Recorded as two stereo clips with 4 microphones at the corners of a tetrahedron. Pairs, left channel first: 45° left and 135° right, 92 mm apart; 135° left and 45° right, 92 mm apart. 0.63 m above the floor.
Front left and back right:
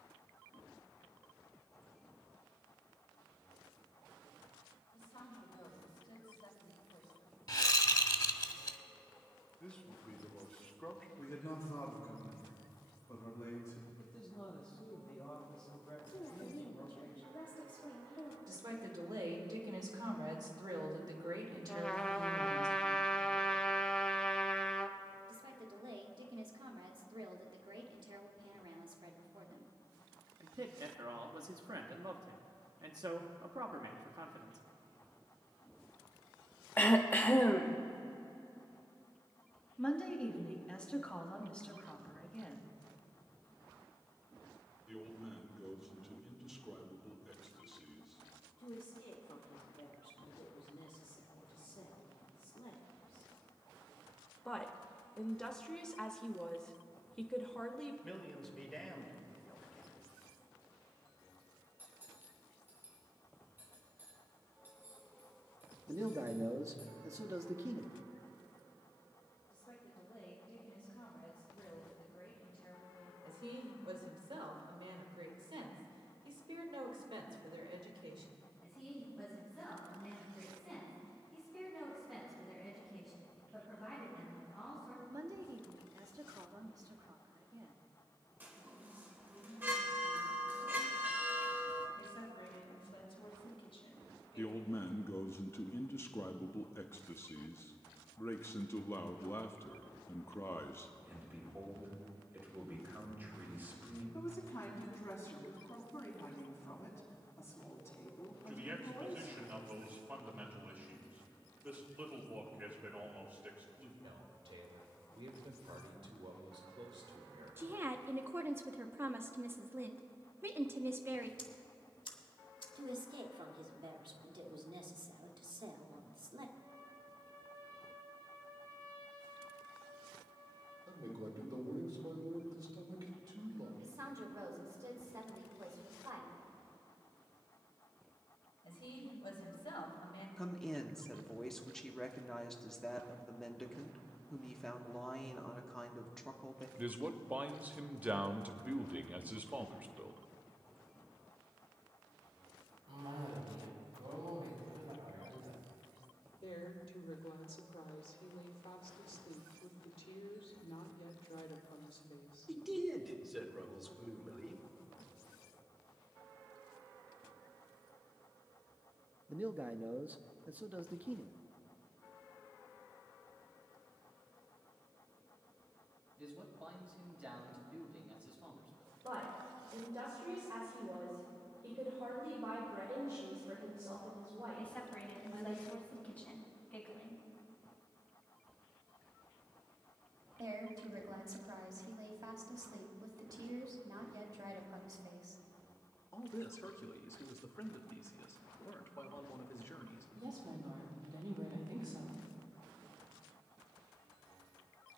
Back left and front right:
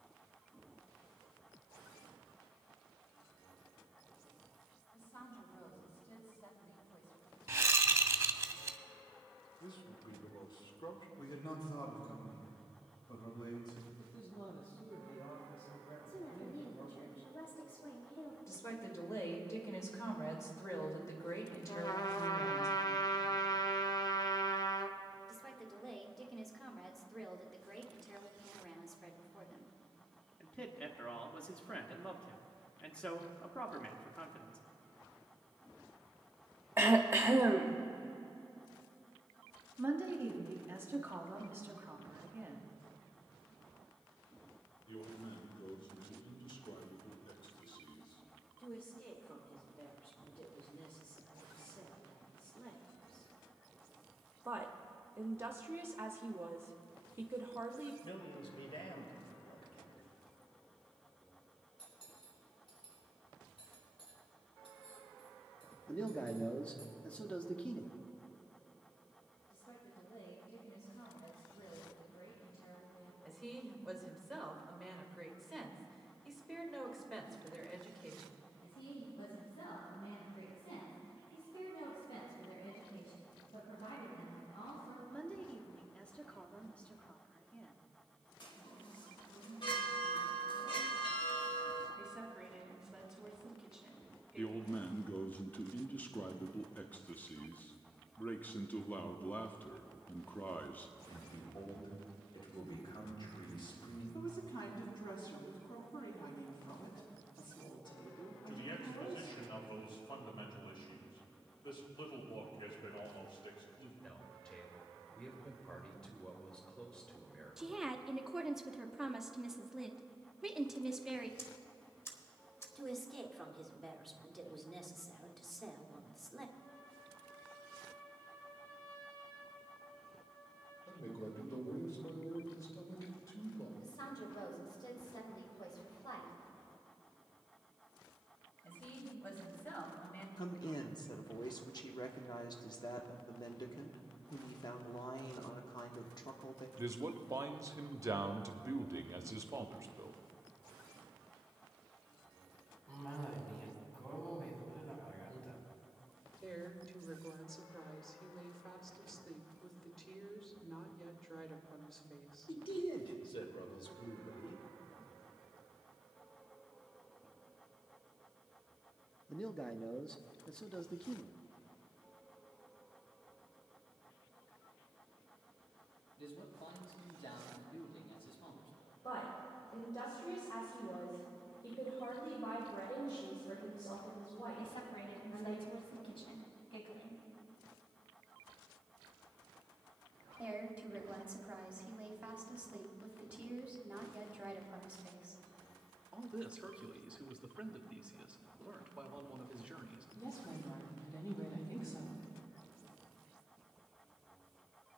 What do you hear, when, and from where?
4.9 s a woman speaking: 70° left, 3 m
7.5 s a whoosh: 10° left, 0.7 m
9.6 s a man speaking: 120° left, 1.5 m
11.2 s a man speaking: 100° left, 2.5 m
14.0 s a man speaking: 125° left, 3 m
16.1 s a woman speaking: 105° left, 3 m
18.5 s a woman speaking: 170° right, 2.5 m
21.7 s a trumpet: 125° left, 0.7 m
25.3 s a woman speaking: 135° right, 1.5 m
30.4 s a man speaking: 155° right, 1.0 m
36.8 s throat clearing: 5° right, 0.8 m
39.8 s a woman speaking: 20° right, 1.3 m
44.9 s a man speaking: 140° left, 2 m
48.6 s a woman speaking: 65° left, 1.5 m
54.5 s a woman speaking: 30° right, 0.9 m
58.0 s a man speaking: 130° left, 2.5 m
61.8 s cutlery clinking: 155° left, 4 m
65.9 s a man speaking: 160° right, 1.0 m
69.5 s a woman speaking: 110° left, 3.5 m
73.2 s a woman speaking: 135° right, 2 m
78.6 s a woman speaking: 135° left, 4.5 m
85.1 s a woman speaking: 155° right, 1.2 m
88.4 s a chime: 155° left, 2 m
92.0 s a woman speaking: 40° left, 3 m
94.4 s a man speaking: 85° left, 0.6 m
101.0 s a man speaking: 160° left, 4 m
104.1 s a woman speaking: 100° left, 5 m
108.5 s a man speaking: 155° left, 2.5 m
114.0 s a man speaking: 145° right, 2 m
117.6 s a woman speaking: 125° right, 0.8 m
121.4 s ticking: 75° left, 1.1 m
122.8 s a woman speaking: 135° right, 1.4 m
126.6 s a trumpet: 165° right, 4.5 m
130.9 s a man speaking: 175° right, 2.5 m
133.8 s a woman speaking: 175° left, 2.5 m
138.6 s a woman speaking: 65° left, 3 m
140.4 s a woman speaking: 130° left, 0.9 m
146.8 s a man speaking: 70° right, 0.8 m
152.9 s a cough: 150° right, 3.5 m
156.4 s a woman speaking: 50° left, 1.6 m
162.5 s a man speaking: 140° left, 1.6 m
169.3 s a man speaking: 165° right, 0.5 m
176.2 s a man speaking: 150° left, 3 m
179.0 s a woman speaking: 175° left, 2.5 m
184.6 s a woman speaking: 120° left, 3.5 m
190.4 s a woman speaking: 115° right, 1.6 m
196.1 s a man speaking: 20° left, 1.1 m
200.2 s a woman speaking: 175° right, 4 m